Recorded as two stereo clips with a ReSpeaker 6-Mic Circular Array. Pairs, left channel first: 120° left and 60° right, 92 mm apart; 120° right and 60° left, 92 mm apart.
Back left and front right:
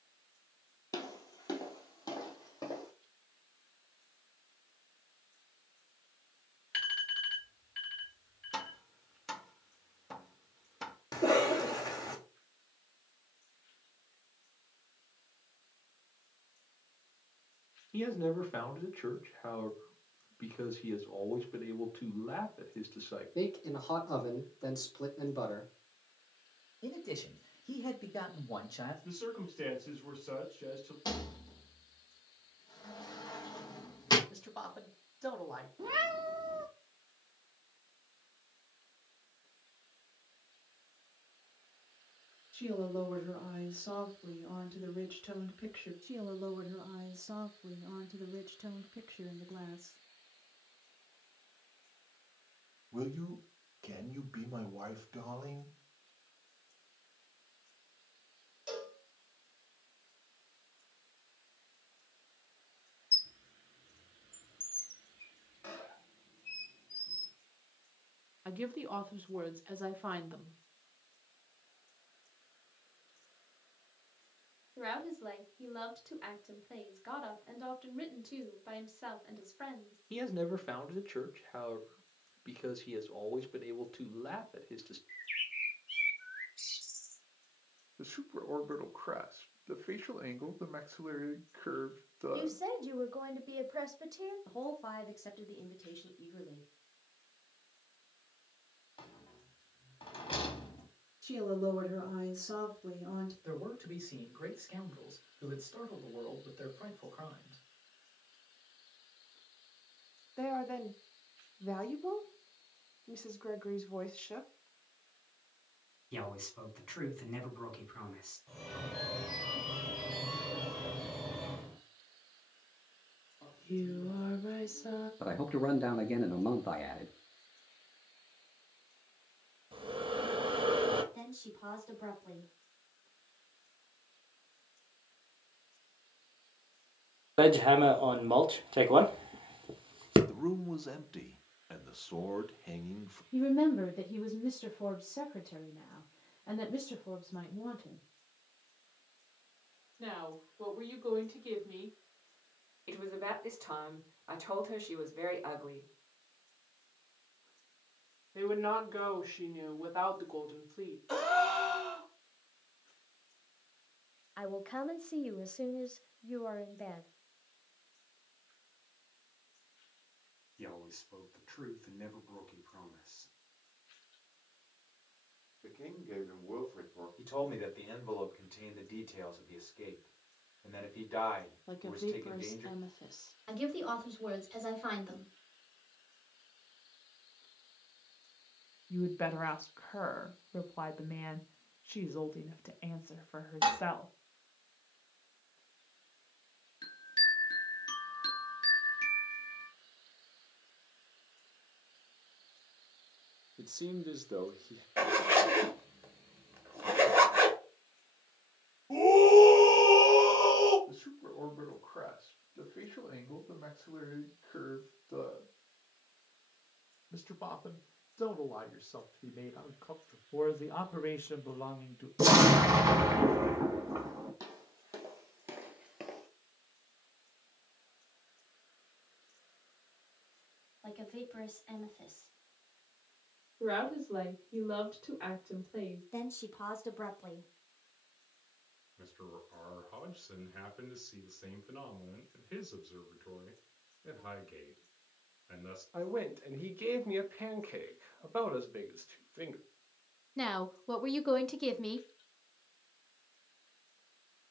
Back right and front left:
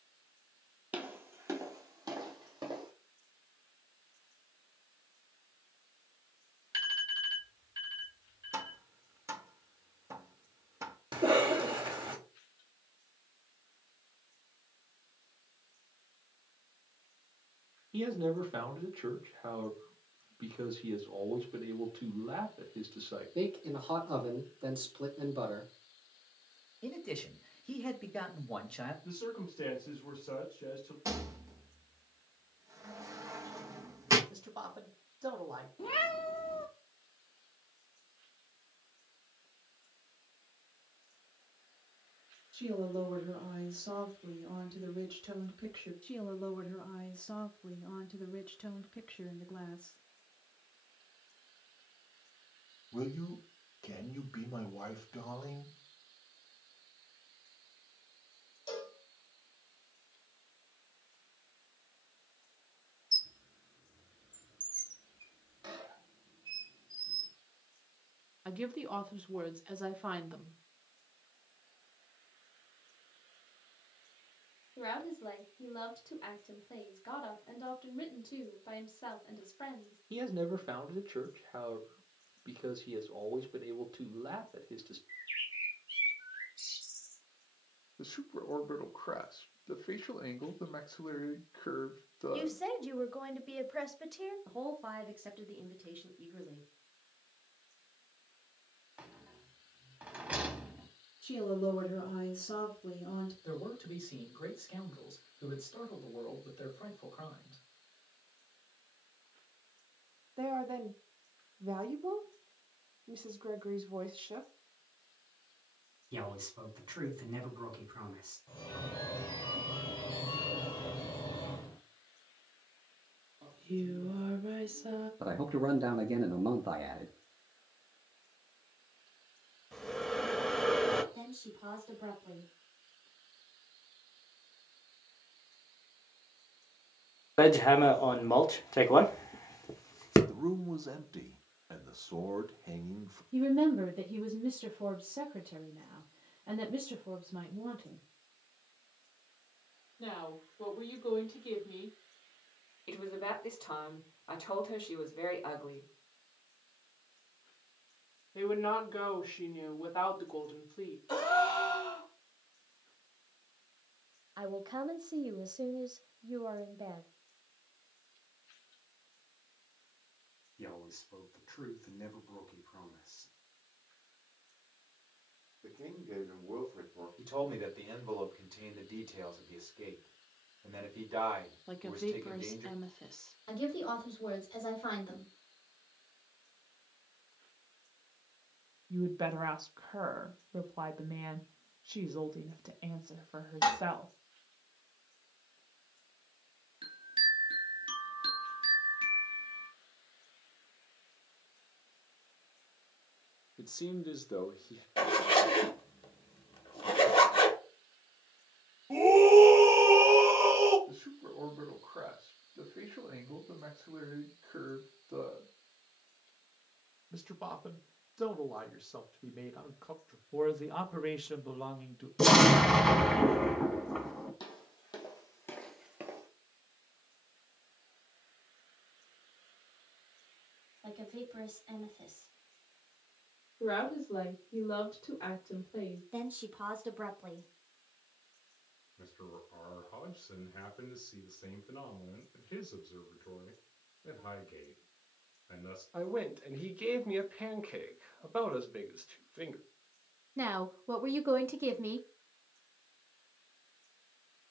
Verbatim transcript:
He has never founded a church, however, because he has always been able to laugh at his disciples. Bake in a hot oven, then split and butter. In addition, he had begotten one child. The circumstances were such as to... Mister Boffin, don't alight. Sheila lowered her eyes softly onto the rich-toned picture. Sheila lowered her eyes softly onto the rich-toned picture in the glass. Will you, can you be my wife, darling? I give the author's words as I find them. Throughout his life, he loved to act in plays got up and often written too by himself and his friends. He has never founded a church, however, because he has always been able to laugh at his dis- The supraorbital crest, the facial angle, the maxillary curve, the... You said you were going to be a Presbyterian? The whole five accepted the invitation eagerly. Sheila lowered her eyes softly on... There were to be seen great scoundrels who had startled the world with their frightful crimes. They are then valuable? Missus Gregory's voice shook. He always spoke the truth and never broke a promise. You are my son. But I hope to run down again in a month, I added. Then she paused abruptly. Sledgehammer on mulch. Take one. The room was empty, and the sword hanging from... He remembered that he was Mister Forbes' secretary now, and that Mister Forbes might want him. Now, what were you going to give me? It was about this time I told her she was very ugly. They would not go, she knew, without the Golden Fleet. I will come and see you as soon as you are in bed. He always spoke the truth and never broke a promise. The king gave him Wilfred for... He told me that the envelope contained the details of the escape, and that if he died, like a vaporous danger... amethyst. I give the author's words as I find them. You had better ask her, replied the man. She is old enough to answer for herself. It seemed as though he... The supraorbital crest, the facial angle, the maxillary curve, the... Mister Boffin, don't allow yourself to be made uncomfortable. For the operation belonging to... Like a vaporous amethyst. Throughout his life, he loved to act in plays. Then she paused abruptly. Mister R. Hodgson happened to see the same phenomenon at his observatory at Highgate, and thus I went, and he gave me a pancake about as big as two fingers. Now, what were you going to give me?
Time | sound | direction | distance
0.9 | footsteps | 120° left | 0.9 m
6.7 | an alarm | 50° left | 2.5 m
8.5 | tapping | 30° left | 0.5 m
11.1 | a cough | 80° left | 1.5 m
17.9 | a man speaking | 55° left | 1.4 m
23.4 | a man speaking | 75° left | 1.3 m
26.8 | a man speaking | 165° left | 1.0 m
29.0 | a man speaking | 145° right | 2.5 m
31.1 | a rattle | 100° left | 0.5 m
34.3 | a man speaking | 30° left | 1.4 m
35.8 | a cat meowing | 100° right | 0.6 m
42.5 | a woman speaking | 50° left | 2 m
46.0 | a woman speaking | 55° right | 0.5 m
52.9 | a man speaking | 100° right | 1.2 m
58.7 | a cowbell | 145° right | 2 m
63.1 | a squeak | 60° left | 1.1 m
68.5 | a woman speaking | 5° right | 0.6 m
74.8 | a woman speaking | 145° right | 1.6 m
80.1 | a man speaking | 35° left | 0.9 m
85.1 | a bird | 35° left | 1.4 m
88.0 | a man speaking | 115° right | 0.7 m
92.3 | a woman speaking | 30° right | 0.8 m
94.5 | a woman speaking | 115° left | 1.0 m
99.0 | a rattle | 135° left | 1.0 m
101.2 | a woman speaking | 110° right | 2 m
103.4 | a man speaking | 125° right | 1.8 m
110.4 | a woman speaking | 45° left | 0.9 m
116.1 | a man speaking | 45° left | 2.5 m
118.5 | a phone ringing | 155° right | 1.5 m
123.4 | singing | 60° left | 0.9 m
125.2 | a man speaking | 45° left | 0.5 m
129.7 | breathing | 35° right | 0.6 m
131.1 | a woman speaking | 65° left | 2.5 m
137.4 | hammering | 70° right | 0.5 m
140.3 | a man speaking | 30° left | 0.6 m
143.3 | a woman speaking | 70° left | 1.1 m
150.0 | a woman speaking | 130° right | 2.5 m
152.9 | a woman speaking | 115° right | 1.6 m
158.3 | a woman speaking | 110° right | 1.7 m
161.1 | a gasp | 155° right | 1.1 m
164.4 | a woman speaking | 45° left | 0.5 m
170.6 | a man speaking | 160° right | 1.6 m
175.6 | a man speaking | 45° left | 2 m
177.2 | a man speaking | 55° left | 2 m
181.7 | a woman speaking | 160° left | 0.7 m
183.5 | a woman speaking | 145° right | 2.5 m
188.9 | a woman speaking | 60° left | 0.6 m
193.6 | dishes clattering | 85° right | 0.7 m
196.8 | a chime | 75° left | 2.5 m
203.6 | a man speaking | 90° right | 0.6 m
205.0 | a zipper | 125° right | 1.1 m
208.9 | a scream | 105° left | 1.2 m
210.9 | a man speaking | 90° left | 1.6 m
217.1 | a man speaking | 140° left | 0.6 m
220.3 | a man speaking | 145° left | 0.6 m
222.2 | an explosion | 40° right | 1.1 m
224.4 | footsteps | 110° right | 1.9 m
230.8 | a woman speaking | 50° left | 2.5 m
233.6 | a woman speaking | 140° right | 1.8 m
236.1 | a woman speaking | 110° left | 0.8 m
239.0 | a man speaking | 145° right | 2.5 m
245.9 | a man speaking | 5° right | 0.8 m
250.4 | a woman speaking | 40° left | 0.6 m